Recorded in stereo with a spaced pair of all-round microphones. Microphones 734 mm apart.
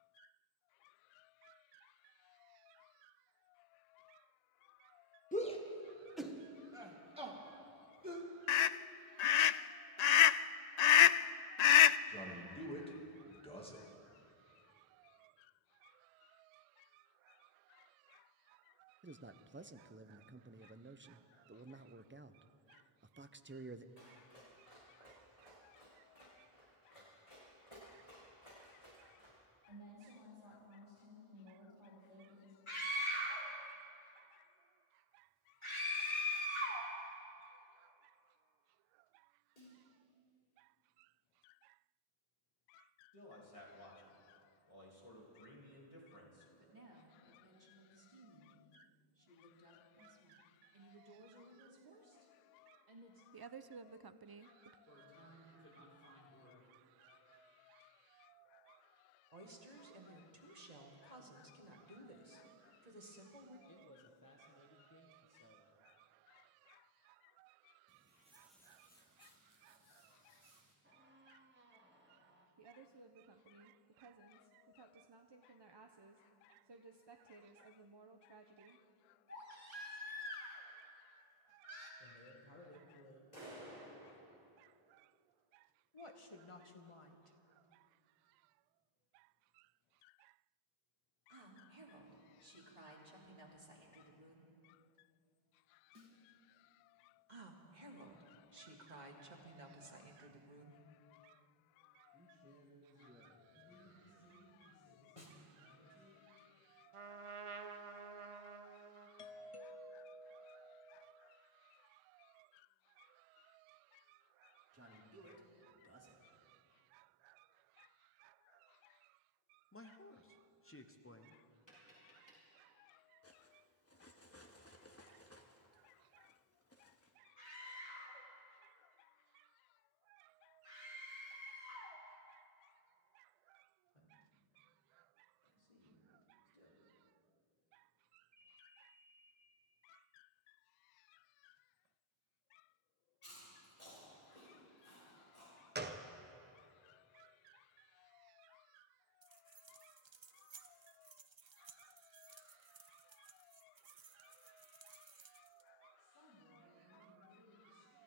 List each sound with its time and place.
5.3 s a shout: 10° left (ahead or behind), 1.3 m; by 8.3 s 15° right (ahead or behind), 3 m
8.5 s a scream: 65° left (ahead or behind), 0.5 m
12.1 s a man speaking: 5° left (ahead or behind), 2.5 m
19.0 s a man speaking: 20° right (ahead or behind), 0.5 m
24.0 s running footsteps: 60° left (ahead or behind), 7 m; by 29.4 s 35° left (ahead or behind), 6.5 m
29.7 s a woman speaking: 60° right (ahead or behind), 3.5 m
32.7 s a scream: 40° left (ahead or behind), 3.5 m
39.6 s a snare drum: 80° left, 5 m
43.1 s a man speaking: 50° left (ahead or behind), 3 m
46.6 s a woman speaking: 80° right, 3 m
50.7 s a woman speaking: 70° right (ahead or behind), 1.6 m
53.3 s a woman speaking: 35° right (ahead or behind), 0.5 m
54.9 s a man speaking: 20° left (ahead or behind), 4.5 m
59.3 s a woman speaking: 60° right (ahead or behind), 1.9 m
63.7 s a man speaking: 25° left (ahead or behind), 1.1 m
67.9 s footsteps: 20° right (ahead or behind), 1.7 m; by 70.7 s 40° left (ahead or behind), 3.5 m
70.8 s a squeak: 15° right (ahead or behind), 1.4 m
72.6 s a woman speaking: 35° right (ahead or behind), 0.7 m
79.3 s a baby crying: 20° right (ahead or behind), 2.5 m
82.0 s a man speaking: 80° left, 1.9 m
83.3 s a clap: 65° left (ahead or behind), 6 m
85.9 s a woman speaking: 45° left (ahead or behind), 1.3 m
91.3 s a woman speaking: 55° right (ahead or behind), 3 m
96.0 s a snare drum: 25° right (ahead or behind), 3 m
97.3 s a woman speaking: 75° right (ahead or behind), 1.9 m
102.1 s a man speaking: 10° right (ahead or behind), 1.7 m
103.5 s a woman speaking: 50° left (ahead or behind), 7 m
105.2 s a snare drum: 45° left (ahead or behind), 2 m
106.9 s a trumpet: 45° right (ahead or behind), 0.7 m
109.2 s a doorbell: 45° left (ahead or behind), 0.7 m
114.7 s a man speaking: 20° right (ahead or behind), 2.5 m
119.7 s a man speaking: 20° left (ahead or behind), 0.9 m
121.7 s tapping: 35° left (ahead or behind), 6.5 m
123.2 s cutlery clinking: 20° left (ahead or behind), 1.0 m
127.4 s a scream: 55° left (ahead or behind), 3 m
133.9 s a man speaking: 70° left (ahead or behind), 3.5 m
138.3 s a ringtone: 30° right (ahead or behind), 4 m
143.2 s chewing: 70° left (ahead or behind), 7 m
145.8 s a gunshot: 15° right (ahead or behind), 0.8 m
149.2 s keys jangling: 40° right (ahead or behind), 0.6 m
156.0 s a woman speaking: 25° right (ahead or behind), 6.5 m